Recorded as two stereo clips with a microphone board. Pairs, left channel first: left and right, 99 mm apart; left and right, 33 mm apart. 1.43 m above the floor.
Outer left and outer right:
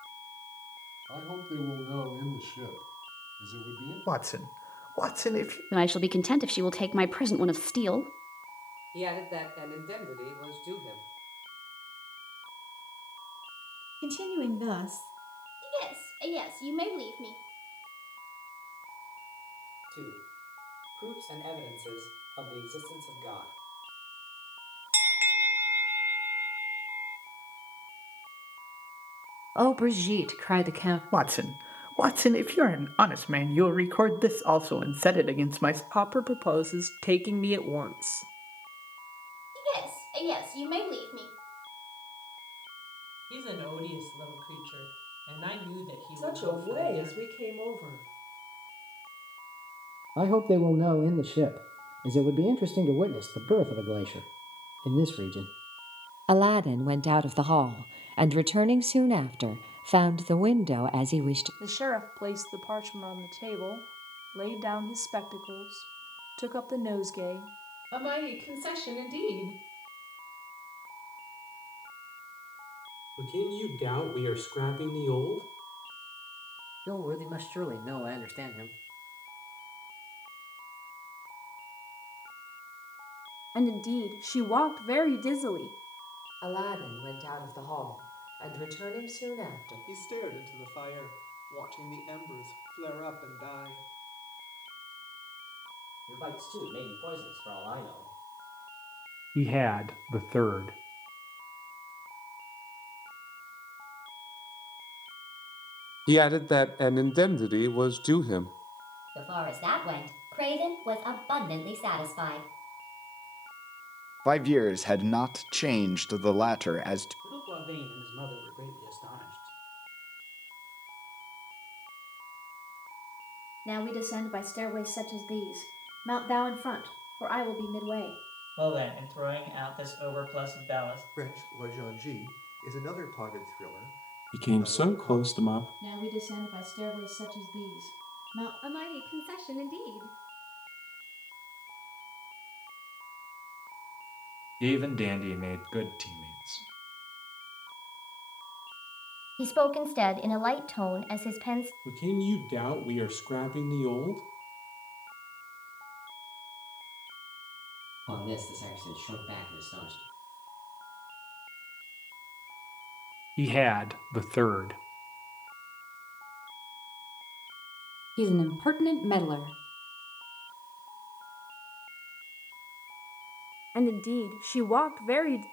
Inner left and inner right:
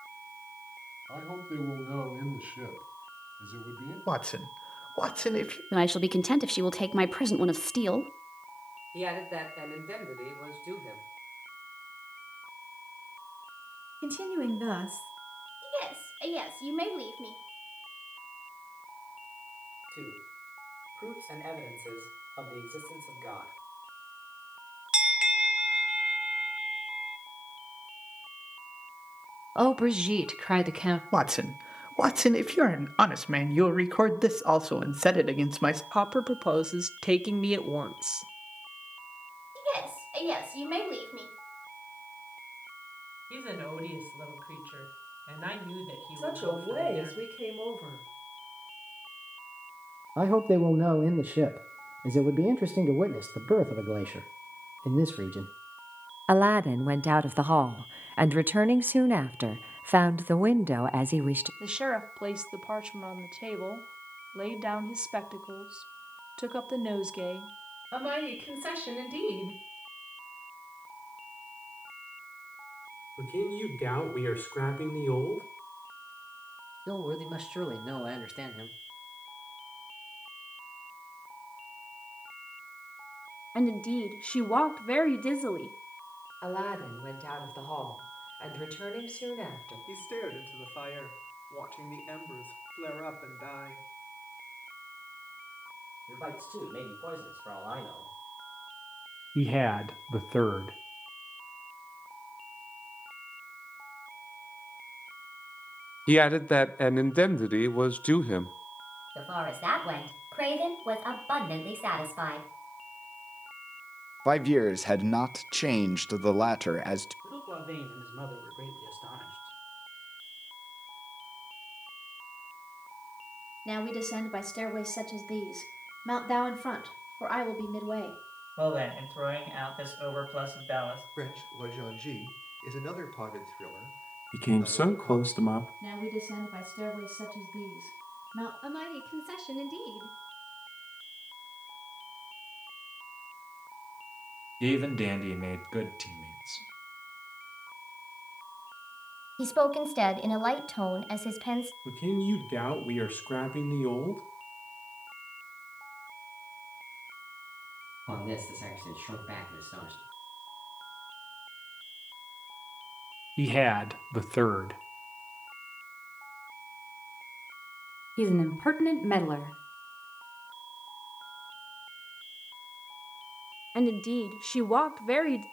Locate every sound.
1.1 s a man speaking: 60° right (ahead or behind), 3 m
4.1 s a man speaking: 30° left (ahead or behind), 1.3 m
5.7 s a woman speaking: 10° left (ahead or behind), 0.8 m
8.9 s a man speaking: 70° right (ahead or behind), 6 m
14.0 s a woman speaking: 75° right (ahead or behind), 2 m
15.6 s a woman speaking: 65° right (ahead or behind), 3.5 m
19.9 s a man speaking: 85° right, 8.5 m
24.9 s a bell: 25° right (ahead or behind), 1.2 m
29.6 s a woman speaking: 25° right (ahead or behind), 1.3 m
31.1 s a man speaking: 20° right (ahead or behind), 0.9 m
35.9 s a woman speaking: 20° right (ahead or behind), 0.9 m
39.5 s a woman speaking: 60° right (ahead or behind), 5.5 m
43.3 s a woman speaking: 65° right (ahead or behind), 4.5 m
46.2 s a woman speaking: 80° right, 7 m
50.2 s a man speaking: 75° right (ahead or behind), 0.9 m
56.3 s a woman speaking: 85° right, 0.5 m
61.6 s a woman speaking: 35° right (ahead or behind), 1.2 m
67.9 s a woman speaking: 75° right (ahead or behind), 6.5 m
73.2 s a man speaking: 80° left, 4.5 m
76.9 s a man speaking: 25° right (ahead or behind), 2 m
83.5 s a woman speaking: 40° left (ahead or behind), 1.1 m
86.4 s a woman speaking: 40° left (ahead or behind), 5.5 m
89.9 s a woman speaking: 75° left (ahead or behind), 4 m
96.1 s a man speaking: 85° right, 6.5 m
99.3 s a man speaking: 10° right (ahead or behind), 0.8 m
106.1 s a man speaking: 50° left (ahead or behind), 0.7 m
109.2 s a woman speaking: 80° right, 6 m
114.2 s a man speaking: 5° right (ahead or behind), 0.6 m
117.2 s a man speaking: 70° right (ahead or behind), 5 m
123.7 s a woman speaking: 20° left (ahead or behind), 4 m
128.6 s a man speaking: 75° right (ahead or behind), 7 m
131.2 s a man speaking: 30° left (ahead or behind), 3.5 m
134.3 s a man speaking: 85° left, 1.4 m
135.8 s a woman speaking: 80° right, 9.5 m
138.6 s a woman speaking: 15° right (ahead or behind), 3 m
144.6 s a man speaking: 10° right (ahead or behind), 2.5 m
149.4 s a woman speaking: 15° left (ahead or behind), 1.3 m
151.8 s a man speaking: 75° left (ahead or behind), 2 m
158.1 s a man speaking: 75° right (ahead or behind), 8.5 m
163.4 s a man speaking: 5° right (ahead or behind), 1.0 m
168.2 s a woman speaking: 60° left (ahead or behind), 1.4 m
173.8 s a woman speaking: 20° left (ahead or behind), 0.9 m